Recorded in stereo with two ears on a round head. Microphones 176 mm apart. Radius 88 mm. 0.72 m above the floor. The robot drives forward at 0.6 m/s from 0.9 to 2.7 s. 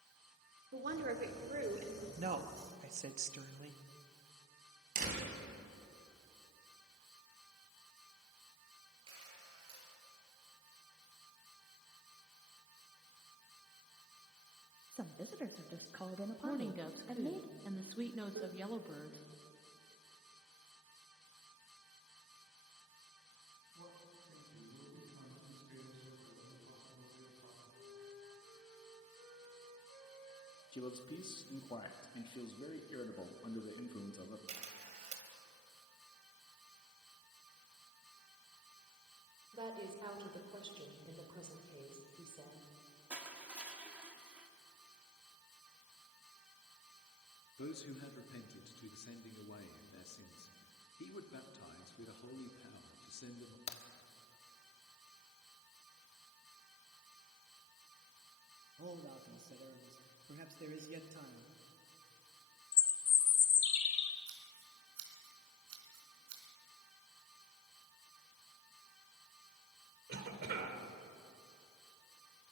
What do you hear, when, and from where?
0.7 s a woman speaking: 50° right (ahead or behind), 1.6 m; by 2.1 s 35° right (ahead or behind), 2 m
2.2 s a woman speaking: 35° right (ahead or behind), 1.1 m; by 3.8 s 40° right (ahead or behind), 1.1 m
5.0 s a door slam: 45° right (ahead or behind), 4 m
9.1 s a camera shutter: 30° right (ahead or behind), 9.5 m
14.9 s a woman speaking: 10° right (ahead or behind), 0.8 m
16.4 s a woman speaking: 5° right (ahead or behind), 1.1 m
18.4 s dishes clattering: 80° right, 1.7 m
23.8 s a man speaking: 60° right (ahead or behind), 6 m
27.7 s a flute: 40° right (ahead or behind), 5.5 m
30.7 s a man speaking: 25° left (ahead or behind), 1.1 m
34.5 s a camera shutter: 40° right (ahead or behind), 2.5 m
39.5 s a woman speaking: 25° right (ahead or behind), 2.5 m
43.1 s crushing: 5° right (ahead or behind), 1.5 m
47.6 s a man speaking: 55° left (ahead or behind), 1.4 m
53.7 s a crack: 35° left (ahead or behind), 1.2 m
58.8 s a man speaking: 40° right (ahead or behind), 1.3 m
62.7 s a bird: 35° left (ahead or behind), 1.6 m
64.3 s scissors: 85° right, 4.5 m
70.1 s a cough: 55° right (ahead or behind), 3 m